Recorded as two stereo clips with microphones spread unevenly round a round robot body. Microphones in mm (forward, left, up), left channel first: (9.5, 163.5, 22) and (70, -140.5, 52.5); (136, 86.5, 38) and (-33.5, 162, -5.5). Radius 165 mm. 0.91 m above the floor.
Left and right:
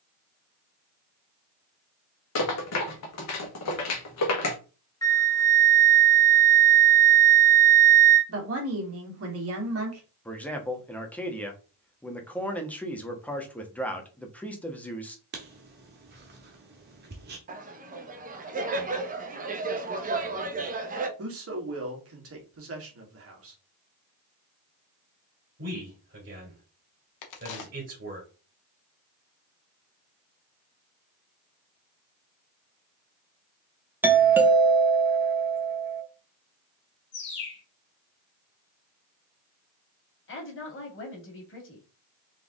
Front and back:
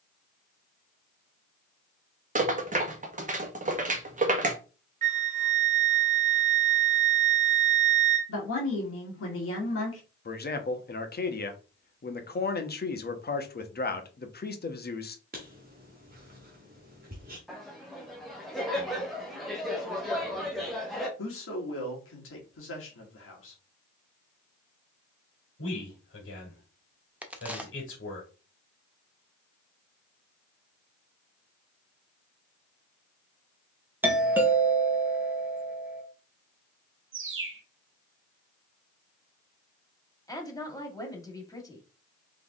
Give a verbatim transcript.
But one evening, when the young monk... For example, in Arcadia, when the corn and trees were parched with drought, the priest of Zeus Whoso will can take possession of the house. We, again. That is its word. And did not like women to be pretty.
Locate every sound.
2.4 s a rattle: 125° left, 1.3 m
5.0 s a flute: 175° left, 0.7 m
8.3 s a woman speaking: 30° right, 2 m
10.2 s a man speaking: 15° left, 1.1 m
15.3 s writing: 135° right, 0.9 m
17.5 s laughter: 135° right, 0.9 m
21.2 s a man speaking: 30° right, 2 m
25.6 s a man speaking: 25° right, 2.5 m
27.2 s a crack: 70° left, 1.1 m
34.0 s a doorbell: 165° right, 0.7 m
37.1 s a bird: 160° left, 1.5 m
40.3 s a woman speaking: 50° left, 2 m